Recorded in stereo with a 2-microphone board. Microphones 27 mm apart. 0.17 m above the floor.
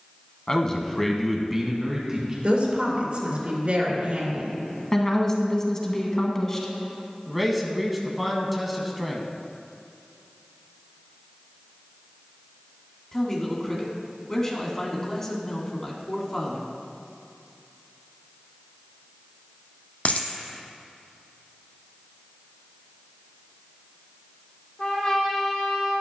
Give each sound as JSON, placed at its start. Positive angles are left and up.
{"t": 0.5, "sound": "a man speaking", "side_deg": 25, "distance_m": 1.1}
{"t": 2.4, "sound": "a woman speaking", "side_deg": -50, "distance_m": 3.0}
{"t": 4.9, "sound": "a woman speaking", "side_deg": 20, "distance_m": 1.4}
{"t": 7.3, "sound": "a man speaking", "side_deg": 0, "distance_m": 1.3}
{"t": 13.1, "sound": "a man speaking", "side_deg": 20, "distance_m": 1.8}
{"t": 20.1, "sound": "a dropped coin", "side_deg": 65, "distance_m": 1.0}
{"t": 24.8, "sound": "a trumpet", "side_deg": 30, "distance_m": 3.0}